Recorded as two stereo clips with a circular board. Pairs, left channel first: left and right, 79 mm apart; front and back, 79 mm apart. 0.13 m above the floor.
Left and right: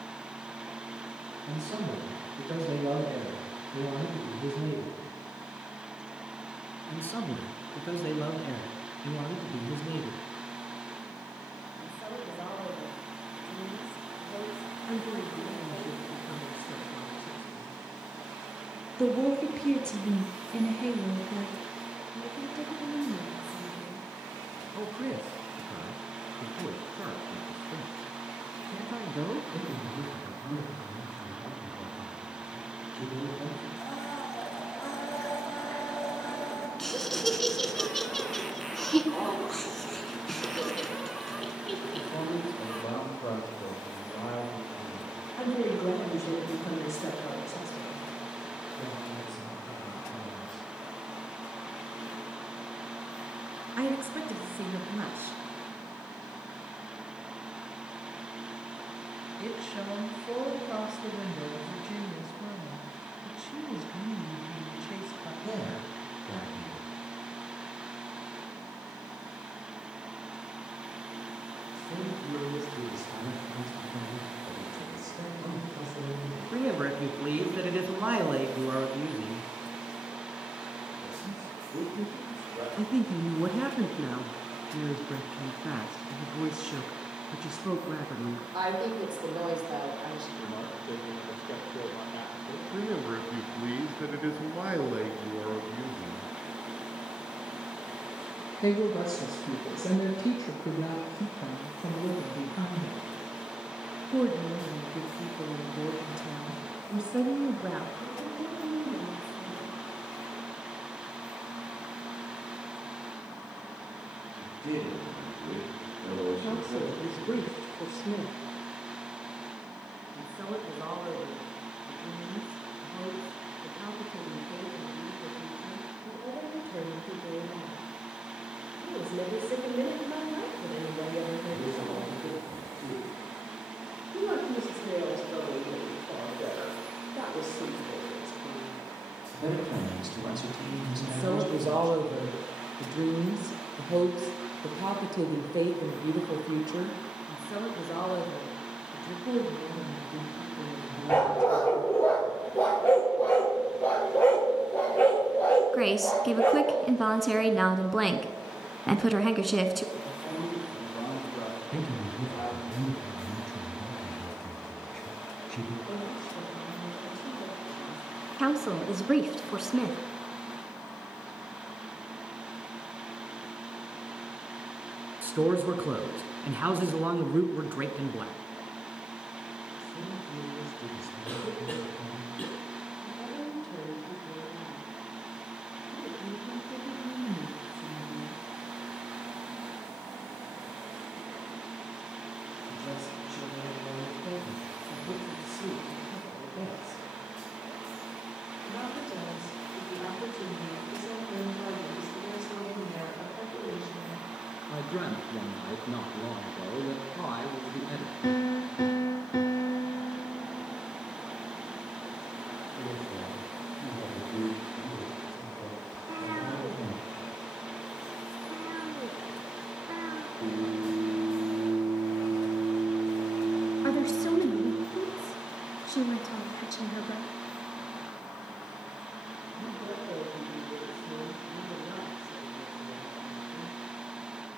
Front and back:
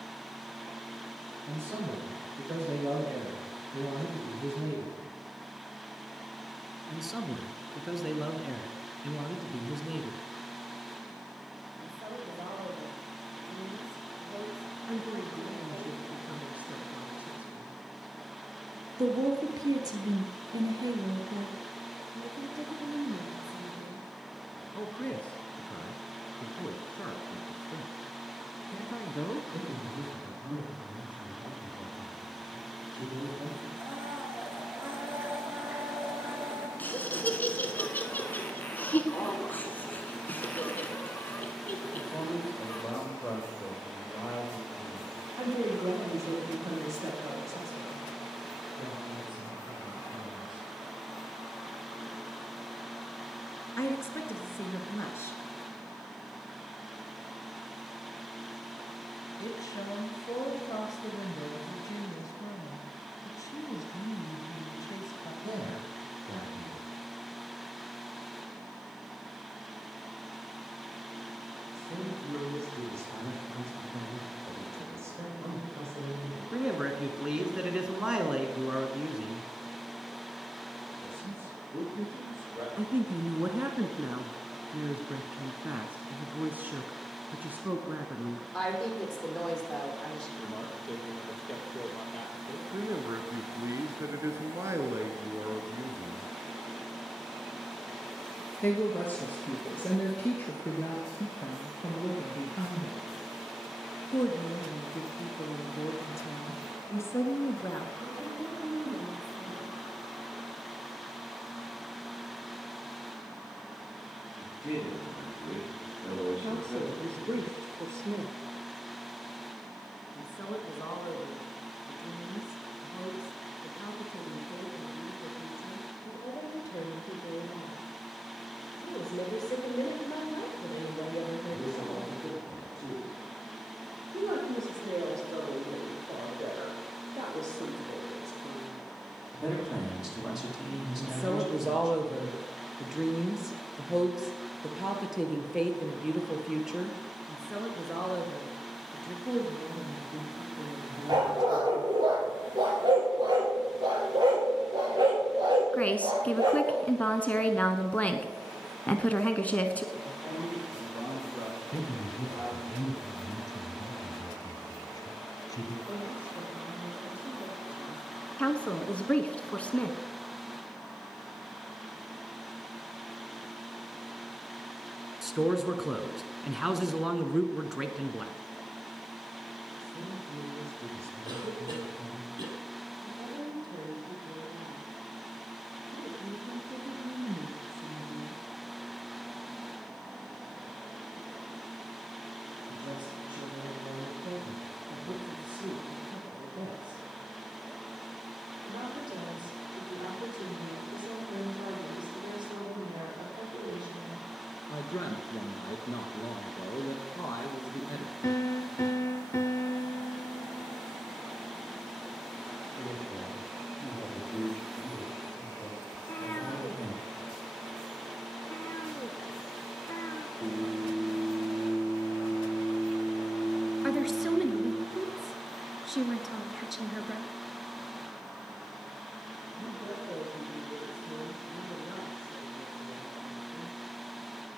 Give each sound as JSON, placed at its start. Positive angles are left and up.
{"t": 1.4, "sound": "a man speaking", "azimuth_deg": -125, "distance_m": 8.0}
{"t": 6.9, "sound": "a man speaking", "azimuth_deg": 100, "distance_m": 1.2}
{"t": 11.8, "sound": "a woman speaking", "azimuth_deg": 145, "distance_m": 3.0}
{"t": 14.8, "sound": "a woman speaking", "azimuth_deg": 130, "distance_m": 1.3}
{"t": 19.0, "sound": "a woman speaking", "azimuth_deg": 165, "distance_m": 2.0}
{"t": 22.1, "sound": "a woman speaking", "azimuth_deg": 175, "distance_m": 2.0}
{"t": 24.7, "sound": "a man speaking", "azimuth_deg": -55, "distance_m": 1.2}
{"t": 29.5, "sound": "a man speaking", "azimuth_deg": -165, "distance_m": 4.5}
{"t": 33.8, "sound": "a blender", "azimuth_deg": 125, "distance_m": 2.5}
{"t": 36.8, "sound": "laughter", "azimuth_deg": 10, "distance_m": 1.4}
{"t": 41.8, "sound": "a man speaking", "azimuth_deg": 70, "distance_m": 4.0}
{"t": 45.4, "sound": "a woman speaking", "azimuth_deg": 135, "distance_m": 7.0}
{"t": 48.8, "sound": "a man speaking", "azimuth_deg": 170, "distance_m": 4.5}
{"t": 53.8, "sound": "a woman speaking", "azimuth_deg": -40, "distance_m": 1.9}
{"t": 59.4, "sound": "a woman speaking", "azimuth_deg": -10, "distance_m": 2.0}
{"t": 65.4, "sound": "a man speaking", "azimuth_deg": 165, "distance_m": 3.5}
{"t": 71.8, "sound": "a man speaking", "azimuth_deg": -125, "distance_m": 6.0}
{"t": 76.5, "sound": "a man speaking", "azimuth_deg": -115, "distance_m": 1.8}
{"t": 81.0, "sound": "a man speaking", "azimuth_deg": -120, "distance_m": 7.5}
{"t": 82.8, "sound": "a woman speaking", "azimuth_deg": -155, "distance_m": 1.2}
{"t": 88.5, "sound": "a woman speaking", "azimuth_deg": -85, "distance_m": 5.0}
{"t": 90.4, "sound": "a man speaking", "azimuth_deg": 85, "distance_m": 3.0}
{"t": 92.7, "sound": "a man speaking", "azimuth_deg": -155, "distance_m": 1.4}
{"t": 98.6, "sound": "a woman speaking", "azimuth_deg": 65, "distance_m": 1.9}
{"t": 104.1, "sound": "a woman speaking", "azimuth_deg": -20, "distance_m": 1.8}
{"t": 108.0, "sound": "a woman speaking", "azimuth_deg": -95, "distance_m": 7.5}
{"t": 114.3, "sound": "a man speaking", "azimuth_deg": -100, "distance_m": 8.0}
{"t": 116.4, "sound": "a woman speaking", "azimuth_deg": 135, "distance_m": 2.5}
{"t": 120.2, "sound": "a woman speaking", "azimuth_deg": -30, "distance_m": 1.7}
{"t": 126.0, "sound": "a woman speaking", "azimuth_deg": -40, "distance_m": 2.0}
{"t": 131.5, "sound": "a man speaking", "azimuth_deg": -90, "distance_m": 5.0}
{"t": 134.1, "sound": "a woman speaking", "azimuth_deg": -135, "distance_m": 4.5}
{"t": 139.3, "sound": "a man speaking", "azimuth_deg": -90, "distance_m": 6.0}
{"t": 141.0, "sound": "a woman speaking", "azimuth_deg": -95, "distance_m": 2.5}
{"t": 147.3, "sound": "a woman speaking", "azimuth_deg": 80, "distance_m": 2.5}
{"t": 149.2, "sound": "a woman speaking", "azimuth_deg": -95, "distance_m": 5.5}
{"t": 151.1, "sound": "a dog barking", "azimuth_deg": 150, "distance_m": 5.5}
{"t": 155.7, "sound": "a woman speaking", "azimuth_deg": 0, "distance_m": 1.1}
{"t": 159.9, "sound": "a man speaking", "azimuth_deg": 125, "distance_m": 6.5}
{"t": 161.7, "sound": "a man speaking", "azimuth_deg": 10, "distance_m": 2.0}
{"t": 165.9, "sound": "a woman speaking", "azimuth_deg": 110, "distance_m": 5.0}
{"t": 168.4, "sound": "a woman speaking", "azimuth_deg": -25, "distance_m": 1.2}
{"t": 175.2, "sound": "a man speaking", "azimuth_deg": -95, "distance_m": 1.1}
{"t": 179.8, "sound": "a man speaking", "azimuth_deg": -130, "distance_m": 3.0}
{"t": 181.2, "sound": "a cough", "azimuth_deg": 160, "distance_m": 4.5}
{"t": 183.0, "sound": "a woman speaking", "azimuth_deg": 175, "distance_m": 4.5}
{"t": 186.2, "sound": "a woman speaking", "azimuth_deg": 160, "distance_m": 1.4}
{"t": 192.7, "sound": "a man speaking", "azimuth_deg": 180, "distance_m": 3.5}
{"t": 198.7, "sound": "a woman speaking", "azimuth_deg": -170, "distance_m": 6.0}
{"t": 204.7, "sound": "a man speaking", "azimuth_deg": 35, "distance_m": 1.5}
{"t": 208.2, "sound": "a piano", "azimuth_deg": 50, "distance_m": 0.5}
{"t": 212.8, "sound": "a man speaking", "azimuth_deg": 70, "distance_m": 3.0}
{"t": 215.9, "sound": "a cat meowing", "azimuth_deg": -55, "distance_m": 1.3}
{"t": 220.4, "sound": "singing", "azimuth_deg": -95, "distance_m": 8.0}
{"t": 223.8, "sound": "a woman speaking", "azimuth_deg": 95, "distance_m": 1.6}
{"t": 229.6, "sound": "a woman speaking", "azimuth_deg": -120, "distance_m": 8.5}